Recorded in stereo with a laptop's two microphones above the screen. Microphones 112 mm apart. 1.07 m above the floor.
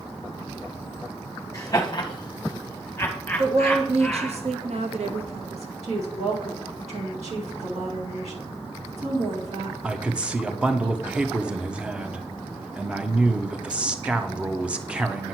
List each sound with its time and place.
1.5 s laughter: 30° left (ahead or behind), 0.9 m; by 4.4 s 5° left (ahead or behind), 2 m
3.4 s a woman speaking: 70° right (ahead or behind), 1.0 m
5.8 s a woman speaking: 80° right, 2 m
9.8 s a man speaking: 10° right (ahead or behind), 0.6 m